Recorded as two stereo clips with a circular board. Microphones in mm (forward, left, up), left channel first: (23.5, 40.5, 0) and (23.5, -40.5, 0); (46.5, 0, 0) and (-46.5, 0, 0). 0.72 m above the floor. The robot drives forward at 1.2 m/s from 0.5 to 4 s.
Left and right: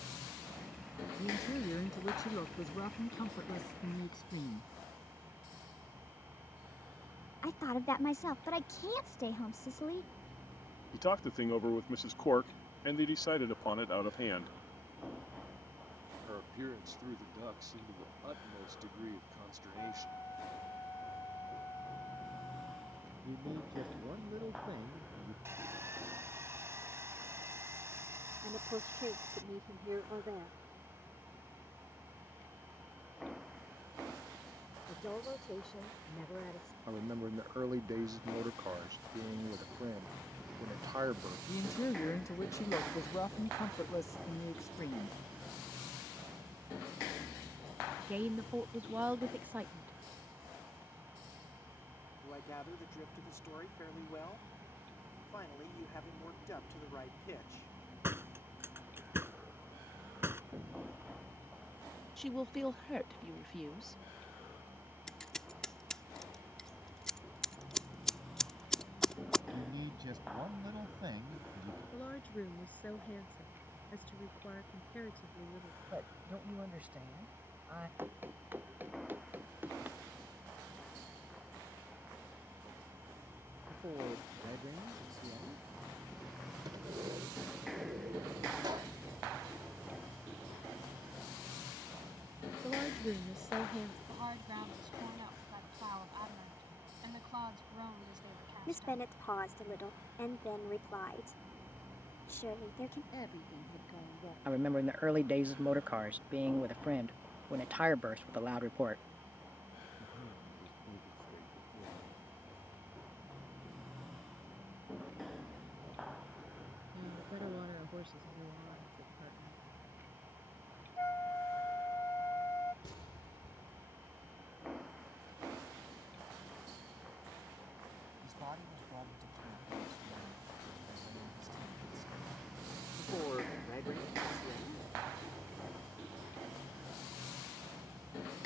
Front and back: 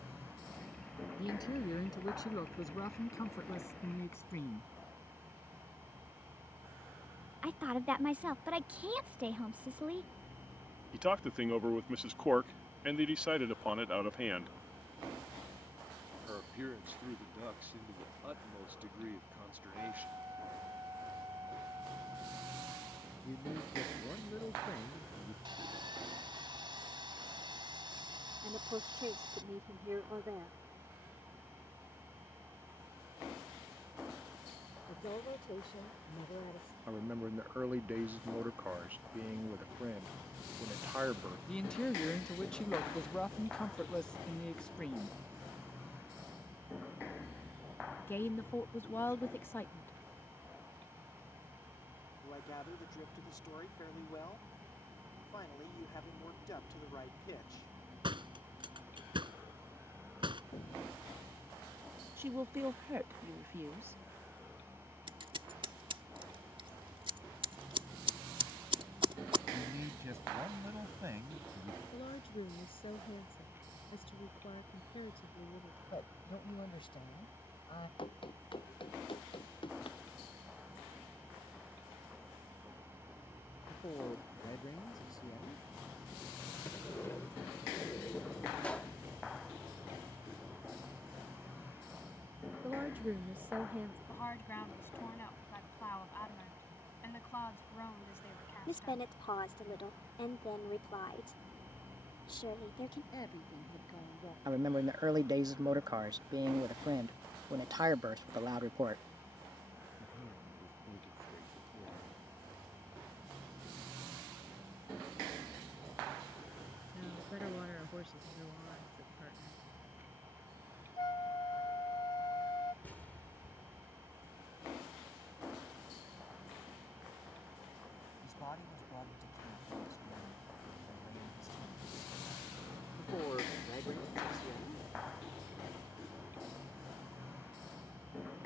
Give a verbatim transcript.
The interior into which he looked was rough and comfortless in the extreme. I thought of that myself, but I can't stay home, Cicely. He talked the thing over with Missus Cork, and they decided upon it out of hand. Her appearance threw the ducks into the utmost degree of consternation. We need just one little thing. And a post-trace could meet him here or there. A dull rotation, never at a... I remember in the early days of motor cars, being with a friend, when a tire burst. The interior into which he looked was rough and comfortless in the extreme. The day in the fort was wild with excitement. Will I gather the drift of the story fairly well? Finally, you have him worked up to the right pitch. She will feel hurt if you refuse. We need just one little thing. The large room was so handsome as to require comparatively little. But don't you understand? I... For bedrooms in Seattle? The large room was so handsome. The hard ground was torn up by the plow of adamant, and the clods groaned as they were cast Miss Bennett out. Paused a little, and then replied, surely there can... Everything had gone wrong. I remember in the early days of motor cars, being with a friend, when a tire burst with a loud report. The hand was pointed straight before him. No, better water our horses and go on, said the partner. His body was brought into camp the next morning and lay in his tent inside. Before rag reins in Seattle?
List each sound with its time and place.
1.2 s a man speaking: 40° left; by 4.7 s 60° left
7.4 s a woman speaking: 110° left
10.9 s a man speaking: 105° left
16.2 s a man speaking: 115° right
19.8 s a flute: 140° left
23.2 s a man speaking: 70° right
25.4 s sawing: 150° right
28.4 s a woman speaking: 125° right
34.9 s a woman speaking: 5° left
36.9 s a man speaking: 115° right
41.5 s a man speaking: 75° left
48.0 s a woman speaking: 45° right
52.2 s a man speaking: 40° left
58.0 s a door slam: 150° right
60.5 s an explosion: 25° right
62.2 s a woman speaking: 170° left
65.1 s scissors: 170° left
69.5 s a man speaking: 120° right
71.9 s a woman speaking: 15° left
75.9 s a man speaking: 20° right
78.0 s running footsteps: 25° right
83.7 s a man speaking: 50° right
86.7 s a sliding door: 65° right
88.6 s a gunshot: 75° right
92.6 s a woman speaking: 160° right
94.1 s a woman speaking: 65° right
98.7 s a woman speaking: 30° left
103.1 s a woman speaking: 50° left
104.5 s a man speaking: 155° right
110.0 s a man speaking: 60° left
116.9 s a woman speaking: 95° right
121.0 s a flute: 35° left
122.8 s an explosion: 70° left
128.2 s a man speaking: 55° right
133.0 s a man speaking: 40° left